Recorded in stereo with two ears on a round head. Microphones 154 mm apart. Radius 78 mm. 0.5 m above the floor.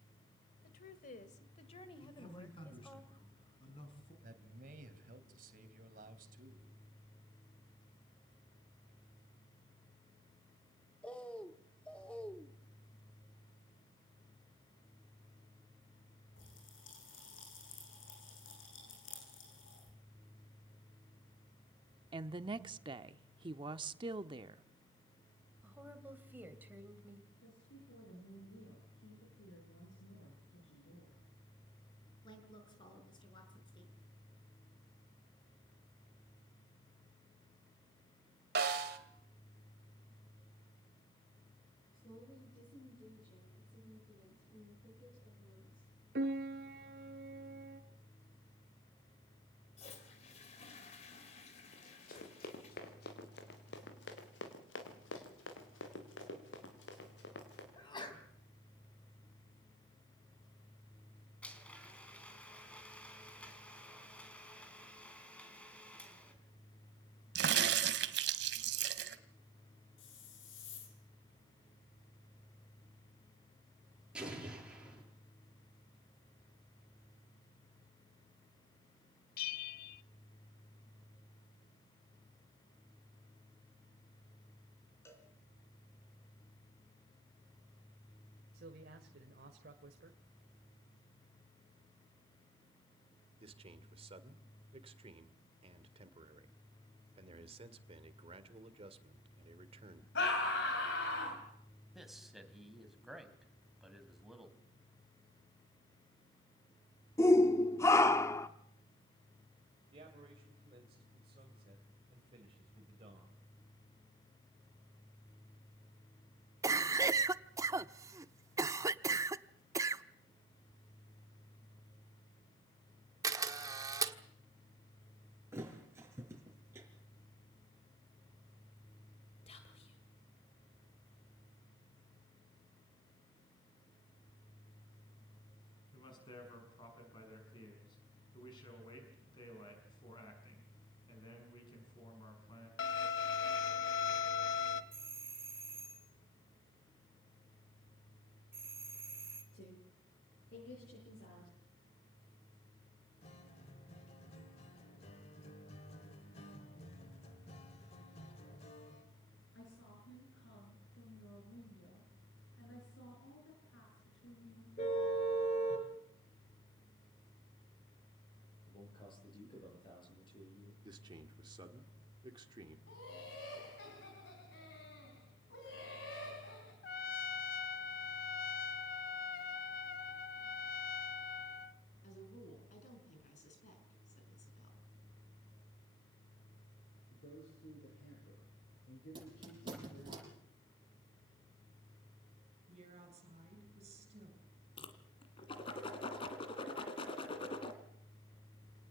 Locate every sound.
0.6 s a woman speaking: 60° left (ahead or behind), 2 m; by 3.0 s 5° left (ahead or behind), 2.0 m
2.0 s a man speaking: 30° left (ahead or behind), 5.5 m
4.2 s a man speaking: 50° right (ahead or behind), 3 m
11.0 s a bird: 5° left (ahead or behind), 1.4 m
16.4 s a pop: 85° left, 10 m
22.1 s a woman speaking: 30° right (ahead or behind), 0.9 m
25.6 s a woman speaking: 10° right (ahead or behind), 3 m
27.4 s a woman speaking: 80° left, 8.5 m
32.2 s a woman speaking: 30° left (ahead or behind), 6 m
38.5 s a snare drum: 65° right (ahead or behind), 2.5 m
41.9 s a woman speaking: 25° left (ahead or behind), 9 m
46.1 s a piano: 60° right (ahead or behind), 1.5 m
49.8 s a toilet flushing: 40° left (ahead or behind), 2.5 m
51.7 s running footsteps: 50° left (ahead or behind), 5.5 m; by 57.6 s 65° left (ahead or behind), 5.5 m
57.8 s a sneeze: 25° left (ahead or behind), 4.5 m
61.4 s a blender: 5° left (ahead or behind), 3 m
67.3 s a crack: 65° right (ahead or behind), 1.7 m
70.0 s a hiss: 75° left (ahead or behind), 4.5 m
74.2 s an explosion: 5° right (ahead or behind), 9.5 m
79.4 s a bell: 55° left (ahead or behind), 0.7 m
85.0 s a cowbell: 15° left (ahead or behind), 3.5 m
88.5 s a man speaking: 65° right (ahead or behind), 1.7 m
93.4 s a man speaking: 35° right (ahead or behind), 2 m
100.2 s a scream: 70° left (ahead or behind), 4 m
102.0 s a man speaking: centre (ahead or behind), 2.5 m
107.2 s a shout: 15° left (ahead or behind), 1.0 m
109.9 s a man speaking: 30° right (ahead or behind), 3 m
116.6 s a cough: 20° right (ahead or behind), 0.7 m
123.2 s a camera shutter: 20° right (ahead or behind), 1.4 m
125.5 s a thud: 15° right (ahead or behind), 4 m
129.5 s whispering: 35° left (ahead or behind), 2.5 m
135.9 s a man speaking: 25° left (ahead or behind), 6 m
142.8 s a violin: 75° left (ahead or behind), 1.4 m
144.9 s a doorbell: 15° right (ahead or behind), 2.5 m
149.5 s a woman speaking: 60° left (ahead or behind), 8.5 m
153.2 s a guitar: 35° left (ahead or behind), 1.6 m
159.5 s a woman speaking: 70° left (ahead or behind), 6 m
164.8 s a car horn: 40° left (ahead or behind), 4 m
168.7 s a man speaking: 30° left (ahead or behind), 8.5 m
170.8 s a man speaking: 25° right (ahead or behind), 1.4 m
172.9 s laughter: 70° left (ahead or behind), 4 m
176.8 s a trumpet: 55° left (ahead or behind), 0.8 m
182.0 s a woman speaking: 45° left (ahead or behind), 6 m
187.1 s a man speaking: 60° left (ahead or behind), 8.5 m
189.2 s a squeak: 30° right (ahead or behind), 8 m
192.7 s a woman speaking: 40° right (ahead or behind), 8 m
194.8 s a whoosh: 30° left (ahead or behind), 2.0 m